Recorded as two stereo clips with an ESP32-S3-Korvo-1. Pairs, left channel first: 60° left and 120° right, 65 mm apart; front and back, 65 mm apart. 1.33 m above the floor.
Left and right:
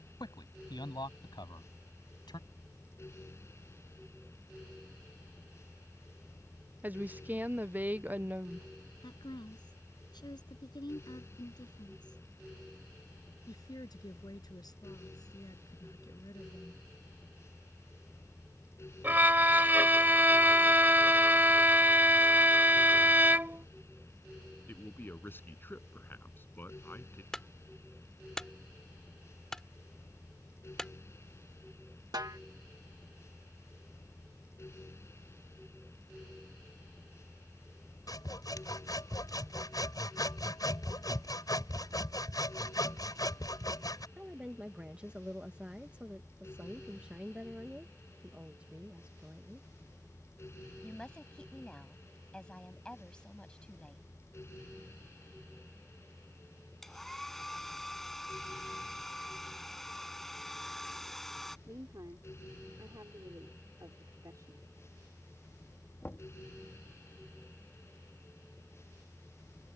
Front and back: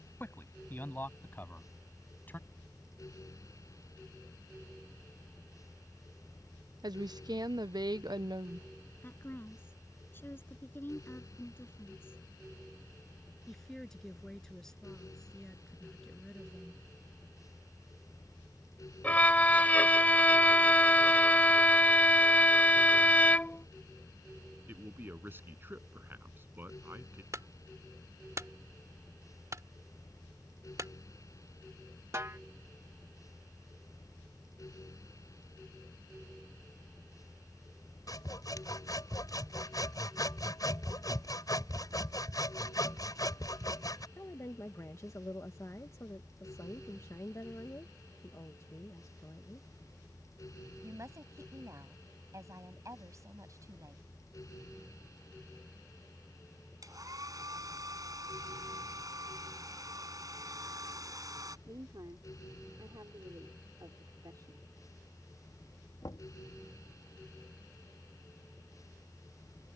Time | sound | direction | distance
0.2 | a man speaking | 60° left | ?
6.8 | a woman speaking | 175° left | ?
9.0 | a woman speaking | 60° left | ?
13.5 | a woman speaking | 85° left | ?
19.0 | a violin | 65° right | ?
24.7 | a man speaking | 120° left | ?
27.3 | a clunk | 145° left | ?
32.1 | a snare drum | 135° right | ?
38.1 | sawing | 30° left | ?
44.2 | a woman speaking | 45° right | ?
50.8 | a woman speaking | 140° left | ?
56.8 | a hair dryer | 145° left | ?
61.7 | a woman speaking | 155° right | ?
66.0 | knocking | straight ahead | ?